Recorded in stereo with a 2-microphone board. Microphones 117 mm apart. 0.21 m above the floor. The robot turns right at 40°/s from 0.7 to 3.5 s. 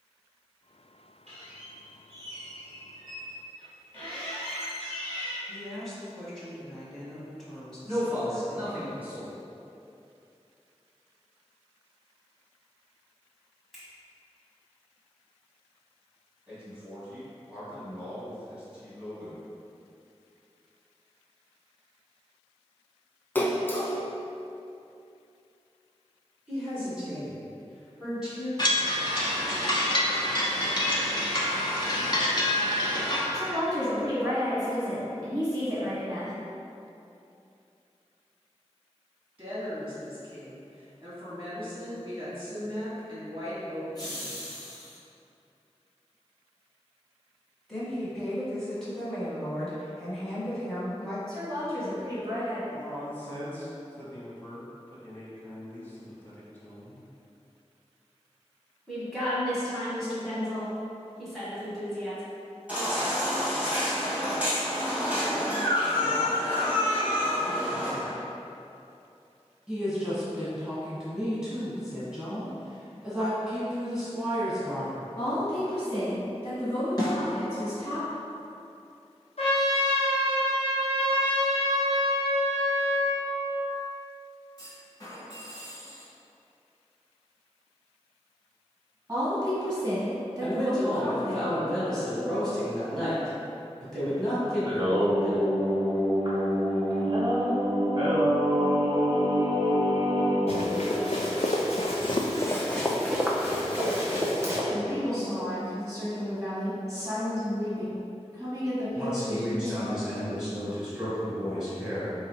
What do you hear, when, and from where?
1.3 s a squeak: 75° right, 1.8 m; by 5.4 s 15° left, 1.8 m
5.5 s a woman speaking: 5° left (ahead or behind), 1.0 m
7.8 s a man speaking: 15° right (ahead or behind), 1.7 m
13.7 s a finger snap: centre (ahead or behind), 1.2 m
16.5 s a man speaking: 5° right (ahead or behind), 1.6 m
23.4 s a splash: 20° left (ahead or behind), 0.6 m
26.5 s a woman speaking: 5° right (ahead or behind), 2.0 m
28.6 s a chime: 40° left (ahead or behind), 0.6 m
33.3 s a woman speaking: 35° right (ahead or behind), 1.2 m
39.4 s a woman speaking: 25° right (ahead or behind), 1.1 m
44.0 s laughter: 35° left (ahead or behind), 1.9 m
47.7 s a woman speaking: 5° left (ahead or behind), 1.4 m
51.3 s a woman speaking: 30° right (ahead or behind), 2.0 m
52.7 s a man speaking: 15° left (ahead or behind), 1.1 m
58.9 s a woman speaking: centre (ahead or behind), 1.5 m
62.7 s a baby crying: 10° right (ahead or behind), 1.7 m
69.7 s a woman speaking: 10° right (ahead or behind), 1.5 m
75.2 s a woman speaking: 40° left (ahead or behind), 1.5 m
77.0 s a snare drum: 35° left (ahead or behind), 1.9 m
79.4 s a trumpet: 70° left (ahead or behind), 1.3 m
84.6 s a clunk: 30° left (ahead or behind), 1.6 m
89.1 s a woman speaking: 30° right (ahead or behind), 1.4 m
90.4 s a man speaking: 5° left (ahead or behind), 1.5 m
94.7 s singing: 40° right (ahead or behind), 0.8 m
100.5 s running footsteps: 65° left (ahead or behind), 1.1 m; by 104.6 s 25° right (ahead or behind), 1.6 m
104.7 s a woman speaking: 25° right (ahead or behind), 1.5 m
109.0 s a man speaking: 5° right (ahead or behind), 1.4 m